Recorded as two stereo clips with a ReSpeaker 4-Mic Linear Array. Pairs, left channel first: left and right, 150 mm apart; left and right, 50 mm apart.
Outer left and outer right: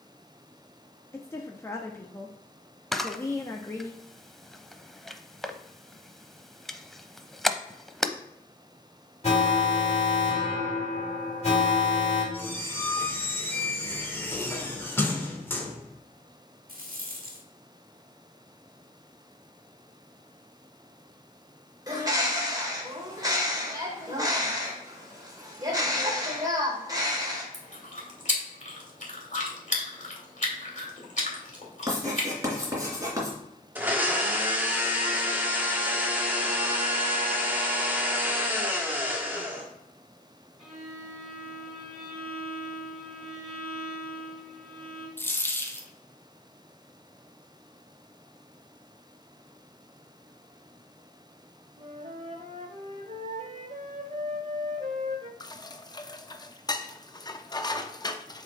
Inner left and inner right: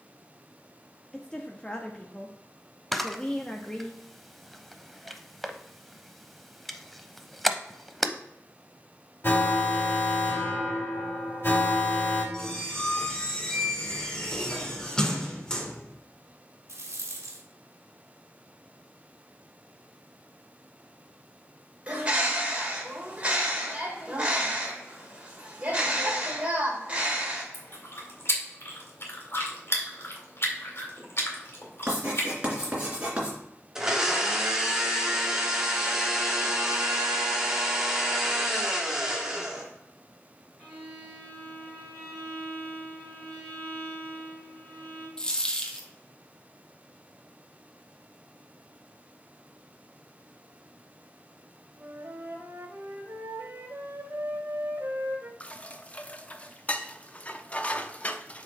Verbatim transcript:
It's different for other people. But we in our grief,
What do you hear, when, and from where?
1.1 s a woman speaking: 20° left (ahead or behind), 0.7 m
2.9 s a camera shutter: centre (ahead or behind), 0.5 m
9.2 s an alarm: 45° left (ahead or behind), 2.5 m
12.3 s a squeak: 15° left (ahead or behind), 1.3 m
16.7 s a rattle: 75° right (ahead or behind), 1.4 m
21.9 s a bird: 25° right (ahead or behind), 1.5 m
27.5 s chewing: 55° left (ahead or behind), 2.5 m
31.9 s writing: 20° right (ahead or behind), 2.5 m
33.8 s a blender: 10° right (ahead or behind), 1.2 m
40.6 s a violin: centre (ahead or behind), 4 m
45.2 s a dropped coin: 15° left (ahead or behind), 0.9 m
51.8 s a flute: 50° right (ahead or behind), 1.0 m
55.4 s dishes clattering: 25° left (ahead or behind), 0.5 m